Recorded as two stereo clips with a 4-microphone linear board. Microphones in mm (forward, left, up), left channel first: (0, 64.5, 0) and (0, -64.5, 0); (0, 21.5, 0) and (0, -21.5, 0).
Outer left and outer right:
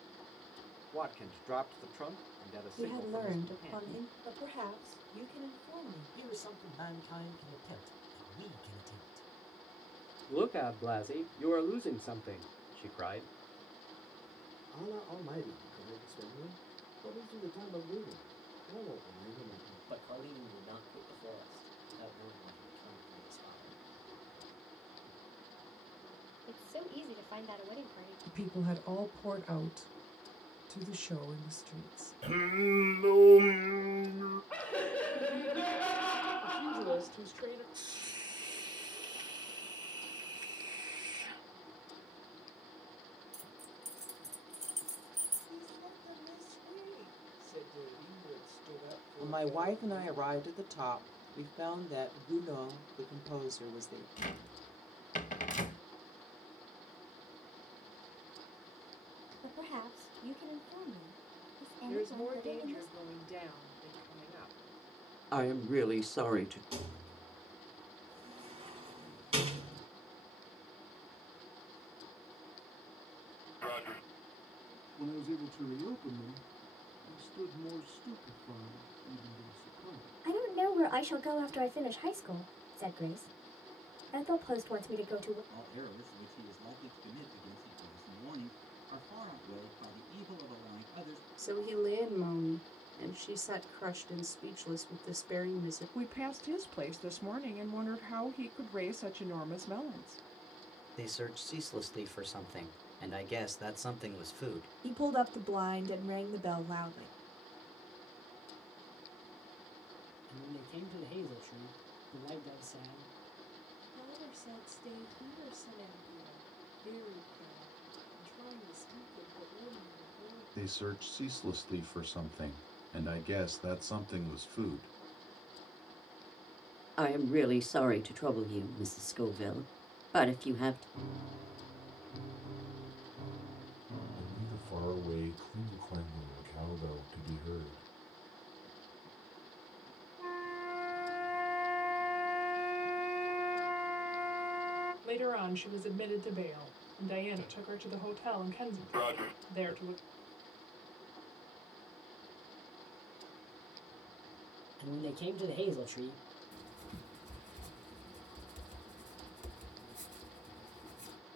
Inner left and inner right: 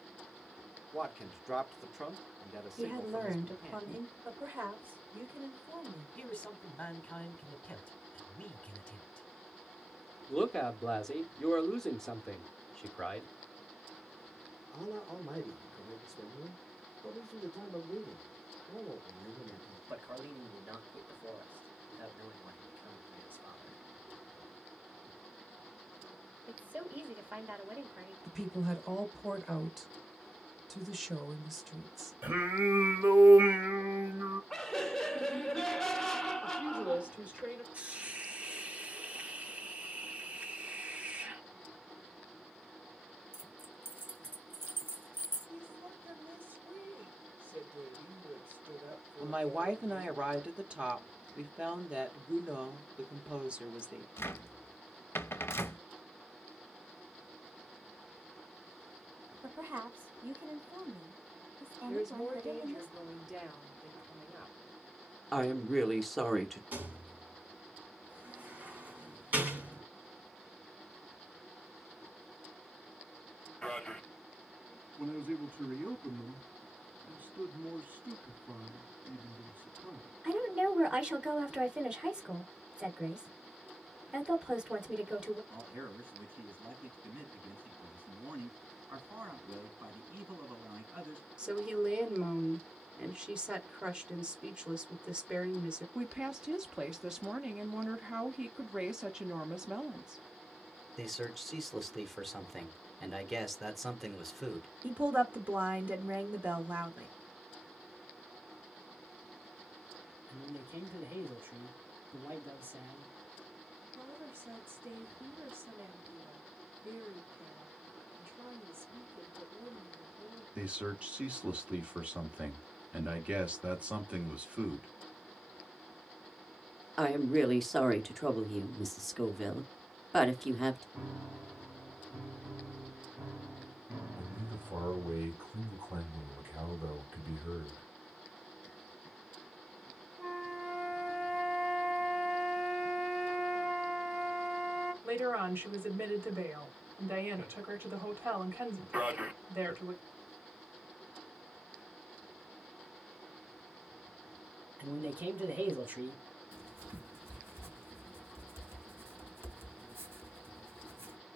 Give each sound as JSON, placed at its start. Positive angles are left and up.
{"t": 0.9, "sound": "a man speaking", "side_deg": -5, "distance_m": 1.0}
{"t": 2.8, "sound": "a woman speaking", "side_deg": -35, "distance_m": 1.6}
{"t": 4.2, "sound": "a woman speaking", "side_deg": -60, "distance_m": 2.0}
{"t": 6.2, "sound": "a man speaking", "side_deg": 25, "distance_m": 1.2}
{"t": 10.3, "sound": "a woman speaking", "side_deg": 15, "distance_m": 0.8}
{"t": 14.7, "sound": "a man speaking", "side_deg": -10, "distance_m": 1.3}
{"t": 19.9, "sound": "a man speaking", "side_deg": -60, "distance_m": 2.5}
{"t": 26.5, "sound": "a woman speaking", "side_deg": -45, "distance_m": 1.5}
{"t": 28.2, "sound": "a woman speaking", "side_deg": -5, "distance_m": 1.5}
{"t": 32.2, "sound": "singing", "side_deg": -60, "distance_m": 1.6}
{"t": 34.5, "sound": "laughter", "side_deg": 10, "distance_m": 0.9}
{"t": 36.4, "sound": "a woman speaking", "side_deg": -35, "distance_m": 2.5}
{"t": 37.7, "sound": "a hiss", "side_deg": -35, "distance_m": 0.7}
{"t": 43.3, "sound": "keys jangling", "side_deg": -60, "distance_m": 1.4}
{"t": 45.5, "sound": "a woman speaking", "side_deg": -60, "distance_m": 2.5}
{"t": 49.2, "sound": "a woman speaking", "side_deg": -30, "distance_m": 1.1}
{"t": 54.2, "sound": "a cupboard door", "side_deg": 80, "distance_m": 0.5}
{"t": 59.4, "sound": "a woman speaking", "side_deg": -70, "distance_m": 2.5}
{"t": 61.9, "sound": "a woman speaking", "side_deg": -5, "distance_m": 1.2}
{"t": 65.3, "sound": "a woman speaking", "side_deg": 0, "distance_m": 0.9}
{"t": 66.7, "sound": "a rattle", "side_deg": -50, "distance_m": 2.0}
{"t": 73.6, "sound": "a man speaking", "side_deg": 15, "distance_m": 1.2}
{"t": 75.0, "sound": "a man speaking", "side_deg": -50, "distance_m": 3.0}
{"t": 80.2, "sound": "a woman speaking", "side_deg": -25, "distance_m": 1.5}
{"t": 85.5, "sound": "a man speaking", "side_deg": -60, "distance_m": 3.5}
{"t": 91.4, "sound": "a woman speaking", "side_deg": -25, "distance_m": 1.3}
{"t": 96.0, "sound": "a woman speaking", "side_deg": -20, "distance_m": 0.7}
{"t": 101.0, "sound": "a man speaking", "side_deg": 0, "distance_m": 1.0}
{"t": 104.8, "sound": "a woman speaking", "side_deg": -45, "distance_m": 1.1}
{"t": 110.3, "sound": "a man speaking", "side_deg": -60, "distance_m": 2.5}
{"t": 114.0, "sound": "a woman speaking", "side_deg": -75, "distance_m": 2.5}
{"t": 120.5, "sound": "a man speaking", "side_deg": -30, "distance_m": 1.0}
{"t": 127.0, "sound": "a woman speaking", "side_deg": 5, "distance_m": 0.8}
{"t": 130.9, "sound": "a piano", "side_deg": -50, "distance_m": 1.8}
{"t": 134.2, "sound": "a man speaking", "side_deg": -65, "distance_m": 2.5}
{"t": 140.2, "sound": "a flute", "side_deg": -5, "distance_m": 0.9}
{"t": 145.0, "sound": "a woman speaking", "side_deg": -70, "distance_m": 2.0}
{"t": 148.9, "sound": "a man speaking", "side_deg": -35, "distance_m": 0.8}
{"t": 154.8, "sound": "a man speaking", "side_deg": -50, "distance_m": 1.9}
{"t": 156.5, "sound": "writing", "side_deg": -75, "distance_m": 2.5}